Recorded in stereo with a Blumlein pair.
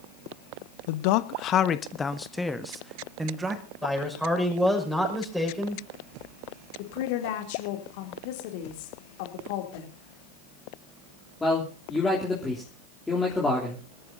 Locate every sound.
0.9 s a man speaking: 50° left, 1.0 m; by 3.6 s 10° right, 1.8 m
3.8 s a man speaking: straight ahead, 6 m
6.8 s a woman speaking: 50° left, 3 m
11.4 s a man speaking: 10° left, 3.5 m